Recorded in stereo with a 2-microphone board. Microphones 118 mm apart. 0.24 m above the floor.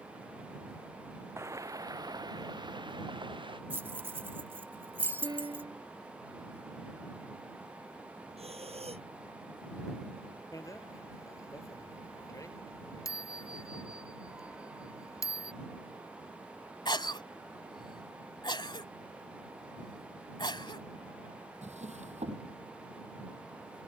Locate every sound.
1.4 s footsteps: 25° right (ahead or behind); by 3.6 s 45° right (ahead or behind)
3.7 s keys jangling: 20° right (ahead or behind)
5.2 s a piano: 35° right (ahead or behind)
8.4 s breathing: 60° right (ahead or behind)
10.5 s a bicycle bell: 30° left (ahead or behind)
16.9 s a cough: 40° left (ahead or behind)
21.6 s a drawer: 75° right (ahead or behind)